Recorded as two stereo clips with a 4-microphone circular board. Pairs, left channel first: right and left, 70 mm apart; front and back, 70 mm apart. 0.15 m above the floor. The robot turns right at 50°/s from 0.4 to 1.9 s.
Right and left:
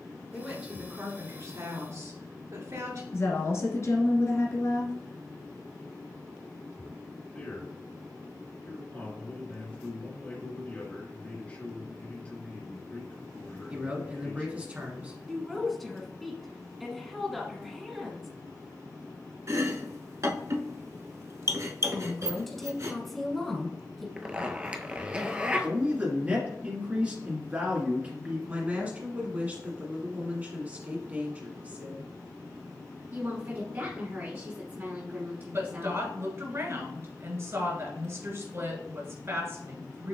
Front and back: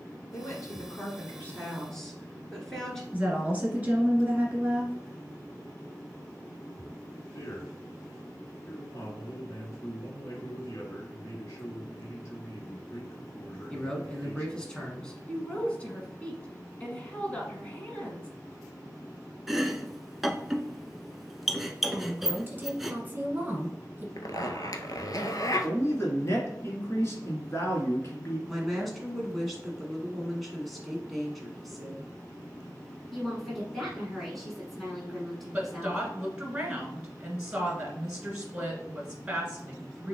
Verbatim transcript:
They went to the carpenter's house, but found... Is that all, said the gentleman with a happy laugh? Here. Here, Tom, a little man threw one leg over the other and made it show her beginning to read with great composure. He wrote in the briefest terms. He rose to her feet and held out her hands. I'm going to take Patsy along. He... Only the net increase in value can be... My master would wish that the little woman should escape danger, he said. You won't forget that in a hurry, she said, smiling grimly to but herself. But Dot looked around and saw that Mister Split was fastening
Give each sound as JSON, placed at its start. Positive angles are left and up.
{"t": 0.3, "sound": "a woman speaking", "azimuth_deg": 5, "distance_m": 2.0}
{"t": 3.1, "sound": "a woman speaking", "azimuth_deg": -110, "distance_m": 2.0}
{"t": 7.3, "sound": "a man speaking", "azimuth_deg": -30, "distance_m": 2.5}
{"t": 13.7, "sound": "a man speaking", "azimuth_deg": 60, "distance_m": 1.2}
{"t": 15.3, "sound": "a woman speaking", "azimuth_deg": -5, "distance_m": 1.2}
{"t": 19.5, "sound": "chopping", "azimuth_deg": 90, "distance_m": 0.8}
{"t": 21.9, "sound": "a woman speaking", "azimuth_deg": -175, "distance_m": 1.1}
{"t": 24.2, "sound": "a zipper", "azimuth_deg": 15, "distance_m": 0.6}
{"t": 25.6, "sound": "a man speaking", "azimuth_deg": 30, "distance_m": 2.0}
{"t": 28.5, "sound": "a woman speaking", "azimuth_deg": 90, "distance_m": 1.5}
{"t": 33.1, "sound": "a woman speaking", "azimuth_deg": 85, "distance_m": 1.2}
{"t": 35.5, "sound": "a woman speaking", "azimuth_deg": 110, "distance_m": 1.7}